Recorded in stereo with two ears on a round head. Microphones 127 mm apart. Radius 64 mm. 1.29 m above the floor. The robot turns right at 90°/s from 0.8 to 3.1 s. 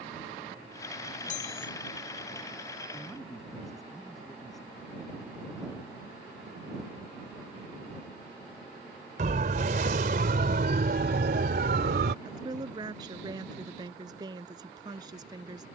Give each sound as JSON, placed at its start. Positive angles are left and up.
{"t": 1.3, "sound": "a chime", "azimuth_deg": 105}
{"t": 2.9, "sound": "a man speaking", "side_deg": -15}
{"t": 9.2, "sound": "a siren", "side_deg": -60}
{"t": 12.2, "sound": "a woman speaking", "side_deg": -30}